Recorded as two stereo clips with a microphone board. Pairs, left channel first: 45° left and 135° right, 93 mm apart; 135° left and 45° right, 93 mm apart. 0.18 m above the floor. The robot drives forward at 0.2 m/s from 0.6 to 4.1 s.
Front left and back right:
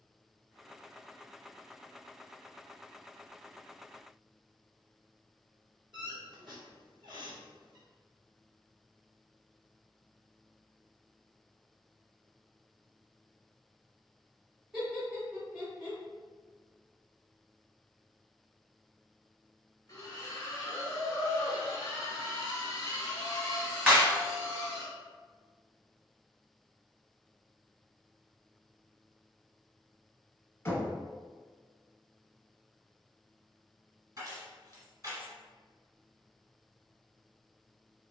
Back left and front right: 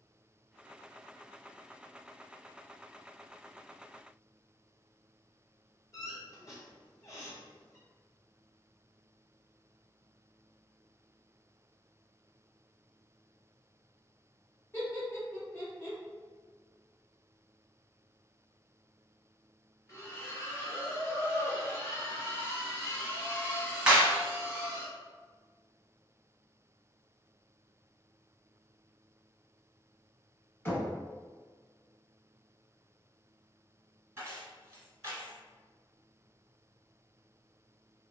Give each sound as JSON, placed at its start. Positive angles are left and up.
{"t": 5.9, "sound": "a squeak", "azimuth_deg": -170, "distance_m": 1.3}
{"t": 14.7, "sound": "laughter", "azimuth_deg": 150, "distance_m": 1.3}
{"t": 19.9, "sound": "a splash", "azimuth_deg": 90, "distance_m": 1.7}
{"t": 23.9, "sound": "a clap", "azimuth_deg": -100, "distance_m": 1.1}
{"t": 30.6, "sound": "knocking", "azimuth_deg": 90, "distance_m": 1.0}
{"t": 34.2, "sound": "keys jangling", "azimuth_deg": -105, "distance_m": 1.2}